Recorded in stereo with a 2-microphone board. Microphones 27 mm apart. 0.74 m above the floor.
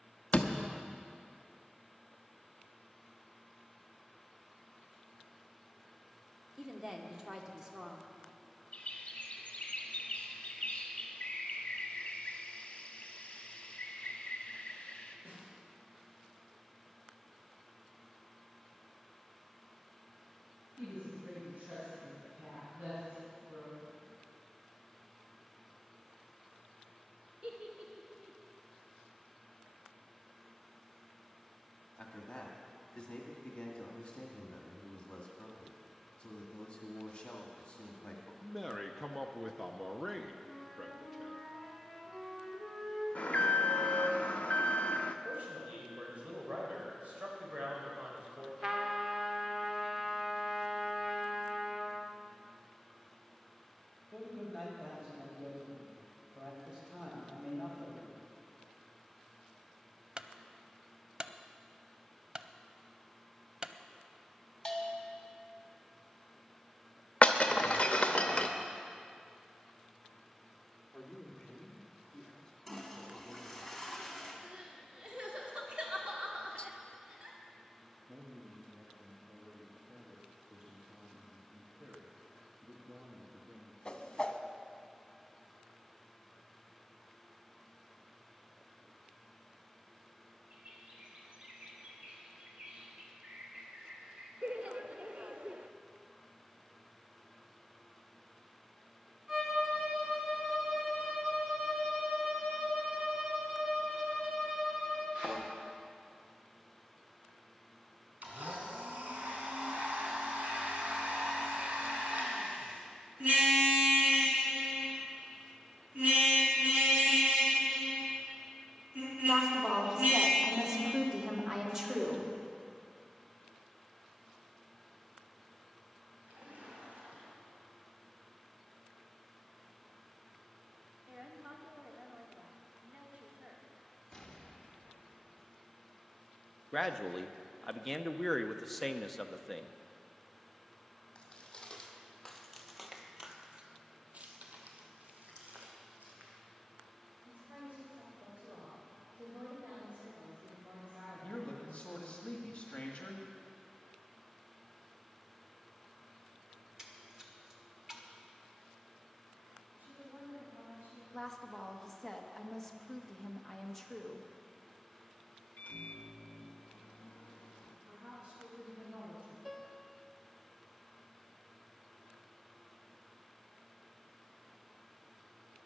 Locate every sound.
0.3 s a door slam: 50° left (ahead or behind), 0.8 m
6.6 s a woman speaking: 25° right (ahead or behind), 1.4 m
8.7 s a bird: 50° left (ahead or behind), 1.4 m
15.2 s a snare drum: 85° right, 4.5 m
20.8 s a woman speaking: 55° right (ahead or behind), 5 m
27.4 s a giggle: 40° right (ahead or behind), 1.5 m
32.0 s a man speaking: 40° left (ahead or behind), 1.6 m
38.4 s a man speaking: 5° right (ahead or behind), 0.6 m
40.5 s a flute: 20° right (ahead or behind), 3 m
43.1 s an alarm: 55° left (ahead or behind), 0.7 m
45.2 s a man speaking: 50° right (ahead or behind), 3.5 m
48.6 s a trumpet: 20° right (ahead or behind), 0.9 m
54.1 s a man speaking: 25° right (ahead or behind), 4 m
60.2 s a clunk: 30° right (ahead or behind), 0.6 m
64.7 s a bell: 20° left (ahead or behind), 1.8 m
67.2 s breaking glass: 50° left (ahead or behind), 0.8 m
70.9 s a man speaking: 20° left (ahead or behind), 1.7 m
72.7 s a toilet flushing: 5° left (ahead or behind), 2.5 m
74.4 s crying: 35° right (ahead or behind), 1.6 m
76.6 s tapping: 40° left (ahead or behind), 0.7 m
78.1 s a man speaking: 35° right (ahead or behind), 1.4 m
83.8 s a whoosh: 35° left (ahead or behind), 0.8 m
90.5 s a bird: 45° right (ahead or behind), 2.0 m
94.4 s laughter: 55° right (ahead or behind), 0.7 m
99.3 s a violin: 30° right (ahead or behind), 4 m
105.2 s a thud: 40° right (ahead or behind), 4.5 m
108.2 s a blender: 70° right (ahead or behind), 2.5 m
113.2 s a car horn: 60° right (ahead or behind), 4.5 m
119.3 s a woman speaking: 20° right (ahead or behind), 1.7 m
126.2 s a splash: 75° right (ahead or behind), 2.5 m
131.1 s a woman speaking: 50° right (ahead or behind), 1.8 m
134.1 s an explosion: 20° left (ahead or behind), 1.2 m
136.7 s a man speaking: 5° left (ahead or behind), 0.6 m
141.2 s footsteps: 30° left (ahead or behind), 1.9 m; by 146.4 s 75° right (ahead or behind), 2.5 m
147.2 s a woman speaking: 75° right (ahead or behind), 3 m
151.1 s a man speaking: 45° left (ahead or behind), 1.4 m
156.6 s a splash: 15° right (ahead or behind), 1.5 m
159.8 s a woman speaking: 80° right, 5 m
161.1 s a woman speaking: 5° left (ahead or behind), 1.2 m
165.6 s a microwave: 70° left (ahead or behind), 1.0 m
167.8 s a woman speaking: 45° right (ahead or behind), 4.5 m
169.4 s a piano: 10° right (ahead or behind), 1.1 m